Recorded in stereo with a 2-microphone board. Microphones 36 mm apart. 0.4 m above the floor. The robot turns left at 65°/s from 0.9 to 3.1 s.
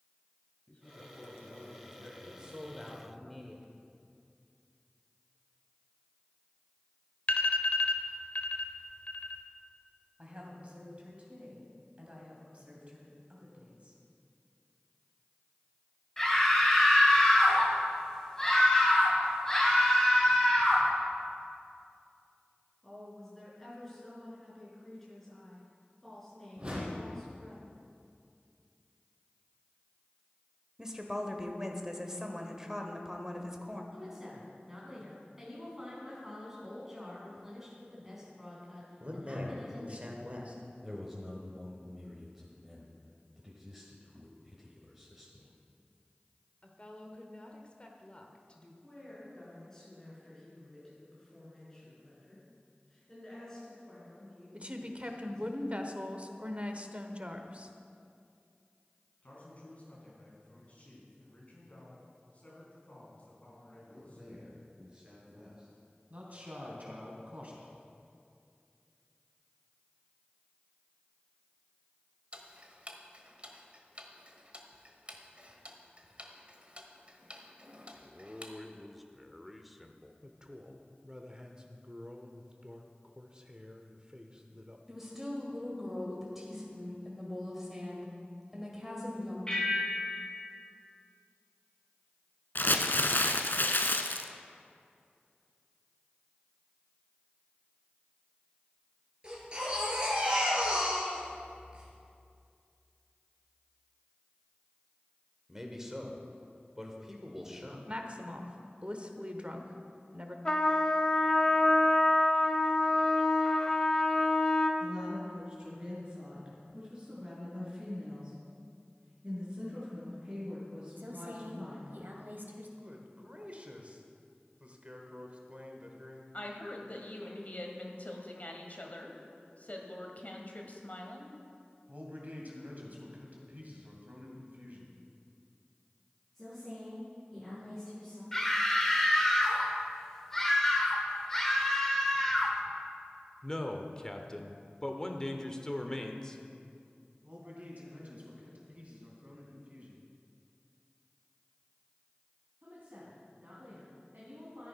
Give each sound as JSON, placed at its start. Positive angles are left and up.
{"t": 0.7, "sound": "a man speaking", "azimuth_deg": 40, "distance_m": 2.5}
{"t": 2.3, "sound": "a man speaking", "azimuth_deg": -125, "distance_m": 1.0}
{"t": 7.3, "sound": "an alarm", "side_deg": 40, "distance_m": 0.9}
{"t": 10.2, "sound": "a woman speaking", "side_deg": -35, "distance_m": 3.0}
{"t": 16.2, "sound": "a scream", "side_deg": 10, "distance_m": 3.0}
{"t": 22.8, "sound": "a woman speaking", "side_deg": 5, "distance_m": 4.5}
{"t": 26.6, "sound": "a whoosh", "side_deg": -30, "distance_m": 4.5}
{"t": 30.8, "sound": "a woman speaking", "side_deg": -15, "distance_m": 1.3}
{"t": 33.9, "sound": "a woman speaking", "side_deg": -15, "distance_m": 4.5}
{"t": 39.0, "sound": "a man speaking", "side_deg": -40, "distance_m": 1.8}
{"t": 40.8, "sound": "a man speaking", "side_deg": -10, "distance_m": 1.5}
{"t": 46.6, "sound": "a woman speaking", "side_deg": 30, "distance_m": 1.4}
{"t": 48.8, "sound": "a woman speaking", "side_deg": 15, "distance_m": 5.0}
{"t": 54.5, "sound": "a woman speaking", "side_deg": -35, "distance_m": 1.0}
{"t": 59.2, "sound": "a man speaking", "side_deg": 40, "distance_m": 4.5}
{"t": 63.9, "sound": "a man speaking", "side_deg": -25, "distance_m": 5.0}
{"t": 66.1, "sound": "a man speaking", "side_deg": -45, "distance_m": 3.0}
{"t": 72.3, "sound": "ticking", "side_deg": -35, "distance_m": 1.2}
{"t": 78.0, "sound": "a man speaking", "side_deg": -5, "distance_m": 0.8}
{"t": 80.2, "sound": "a man speaking", "side_deg": -25, "distance_m": 0.8}
{"t": 84.9, "sound": "a woman speaking", "side_deg": -5, "distance_m": 1.8}
{"t": 89.5, "sound": "a bell", "side_deg": 20, "distance_m": 2.5}
{"t": 92.5, "sound": "crumpling", "side_deg": 65, "distance_m": 0.9}
{"t": 99.2, "sound": "a baby crying", "side_deg": -30, "distance_m": 3.5}
{"t": 105.5, "sound": "a man speaking", "side_deg": -15, "distance_m": 1.6}
{"t": 107.9, "sound": "a woman speaking", "side_deg": -35, "distance_m": 1.1}
{"t": 110.5, "sound": "a trumpet", "side_deg": 20, "distance_m": 0.8}
{"t": 114.8, "sound": "a woman speaking", "side_deg": -25, "distance_m": 5.5}
{"t": 121.0, "sound": "a woman speaking", "side_deg": -60, "distance_m": 2.0}
{"t": 122.8, "sound": "a man speaking", "side_deg": -35, "distance_m": 1.5}
{"t": 126.3, "sound": "a woman speaking", "side_deg": 45, "distance_m": 1.7}
{"t": 131.9, "sound": "a man speaking", "side_deg": -50, "distance_m": 2.5}
{"t": 136.3, "sound": "a woman speaking", "side_deg": 15, "distance_m": 5.5}
{"t": 138.3, "sound": "a scream", "side_deg": 10, "distance_m": 1.6}
{"t": 143.4, "sound": "a man speaking", "side_deg": 20, "distance_m": 0.9}
{"t": 147.2, "sound": "a man speaking", "side_deg": -40, "distance_m": 3.5}
{"t": 152.6, "sound": "a woman speaking", "side_deg": -55, "distance_m": 3.0}